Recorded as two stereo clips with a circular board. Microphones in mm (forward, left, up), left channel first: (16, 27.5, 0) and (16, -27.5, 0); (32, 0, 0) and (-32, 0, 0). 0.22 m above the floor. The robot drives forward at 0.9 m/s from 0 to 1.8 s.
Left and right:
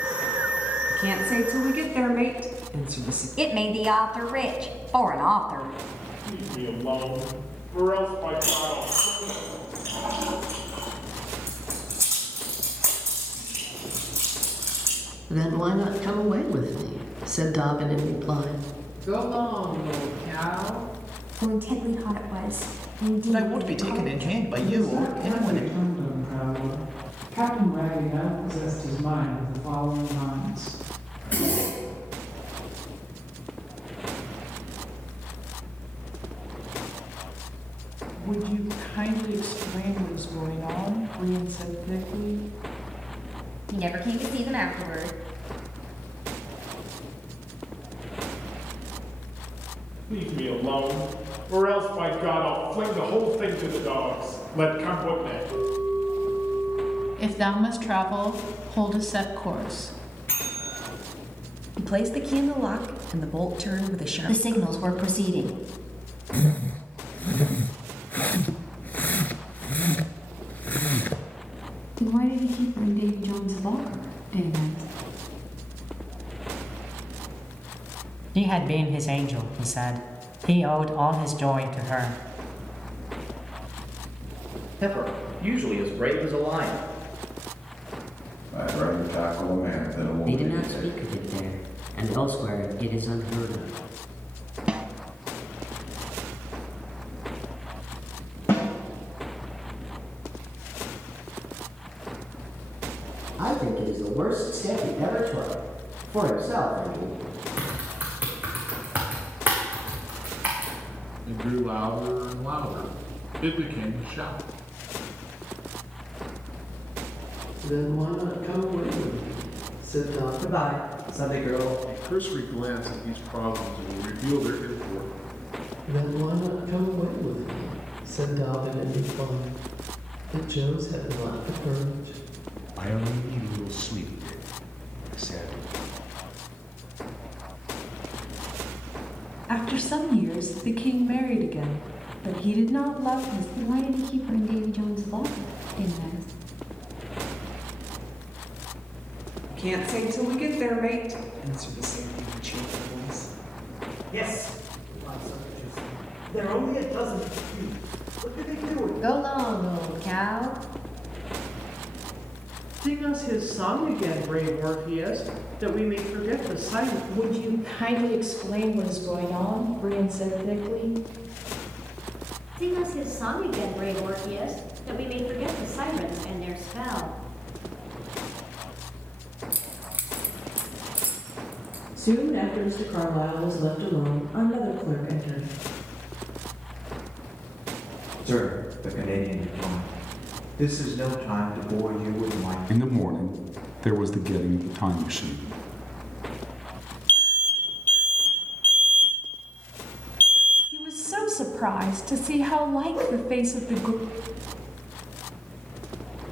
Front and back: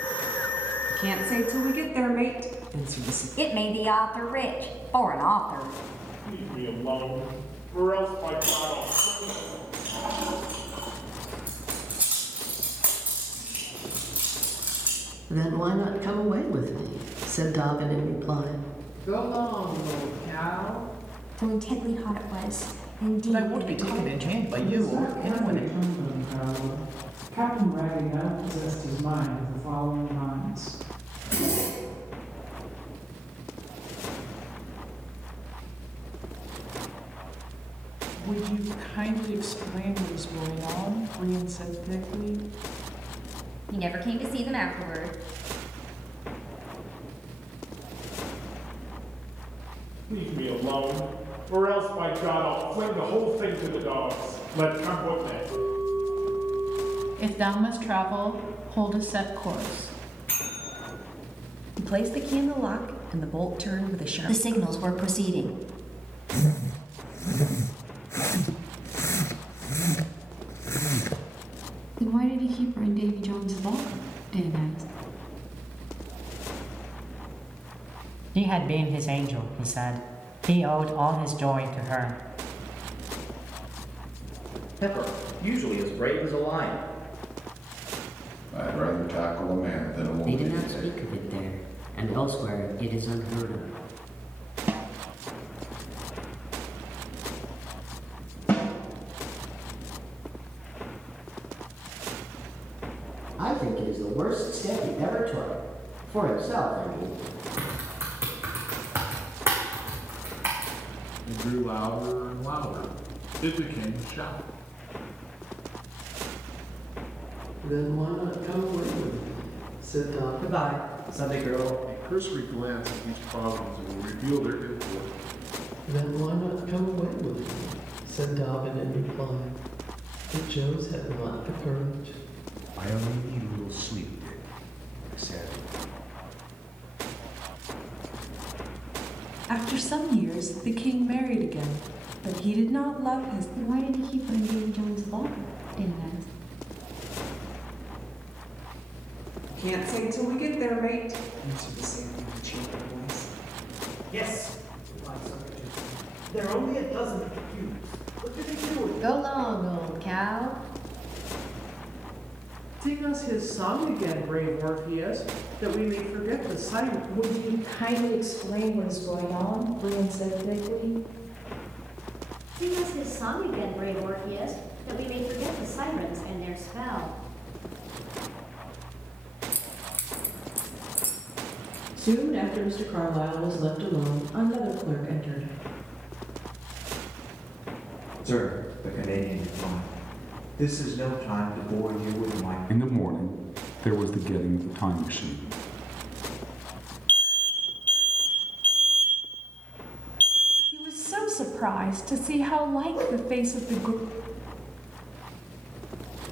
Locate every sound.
0.9 s a woman speaking: 110° right, 1.5 m; by 3.3 s 140° right, 1.9 m
3.4 s a woman speaking: 20° right, 1.3 m
6.3 s a man speaking: 40° left, 6 m
8.4 s cutlery clinking: 120° right, 6 m
15.3 s a woman speaking: 160° right, 1.7 m
19.1 s a woman speaking: 15° right, 3.5 m
21.4 s a woman speaking: 70° right, 1.3 m
23.3 s a man speaking: 170° right, 1.1 m
24.6 s a woman speaking: 175° right, 6 m
31.2 s a zipper: 40° left, 3.5 m
38.2 s a woman speaking: 90° left, 1.4 m
43.7 s a woman speaking: 85° right, 1.1 m
50.1 s a man speaking: 175° right, 4.5 m
55.5 s a bell: 130° right, 3 m
57.2 s a woman speaking: straight behind, 1.2 m
60.3 s a bell: 50° left, 3.5 m
61.8 s a woman speaking: 150° right, 1.0 m
64.3 s a woman speaking: 70° left, 1.1 m
66.3 s a whoosh: 35° left, 0.6 m
72.0 s a woman speaking: 85° left, 1.6 m
78.3 s a man speaking: 165° right, 0.9 m
84.8 s a man speaking: 30° right, 3.5 m
88.5 s a man speaking: 80° left, 4.5 m
90.3 s a man speaking: 50° left, 1.9 m
94.7 s a snare drum: 145° right, 0.7 m
98.5 s a snare drum: 55° left, 5 m
103.4 s a man speaking: 130° right, 2 m
107.6 s typing on a keyboard: 140° right, 4.5 m
111.3 s a man speaking: 35° right, 1.7 m
117.6 s a woman speaking: 140° left, 4 m
120.4 s a man speaking: 85° left, 3.5 m
121.9 s a man speaking: 140° left, 2 m
125.9 s a woman speaking: 65° right, 3.5 m
132.8 s a man speaking: 145° left, 1.4 m
139.5 s a woman speaking: 110° left, 1.3 m
143.6 s a woman speaking: 130° left, 1.1 m
149.5 s a woman speaking: straight ahead, 4.5 m
154.1 s a man speaking: 75° left, 5 m
159.0 s a woman speaking: 105° left, 1.0 m
162.8 s a woman speaking: 150° right, 2.5 m
167.1 s a woman speaking: 10° right, 5.5 m
172.6 s a woman speaking: 150° right, 2.5 m
179.5 s keys jangling: 40° right, 1.3 m
182.0 s a woman speaking: 110° left, 2.5 m
188.2 s a man speaking: 35° left, 4 m
192.7 s a man speaking: 10° right, 1.1 m
197.1 s an alarm: 50° left, 1.2 m
200.7 s a woman speaking: 140° right, 1.0 m
202.9 s a whoosh: straight ahead, 3 m